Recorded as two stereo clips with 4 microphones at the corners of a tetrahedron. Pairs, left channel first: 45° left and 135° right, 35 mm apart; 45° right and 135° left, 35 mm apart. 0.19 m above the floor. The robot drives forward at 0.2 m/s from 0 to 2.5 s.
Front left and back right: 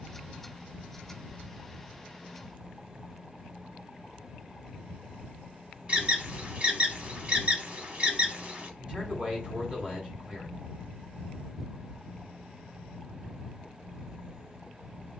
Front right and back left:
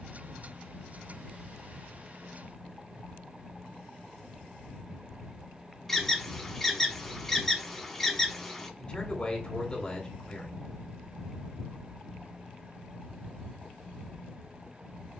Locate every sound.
5.9 s an alarm: 125° right, 0.8 m
8.8 s a man speaking: 95° right, 1.4 m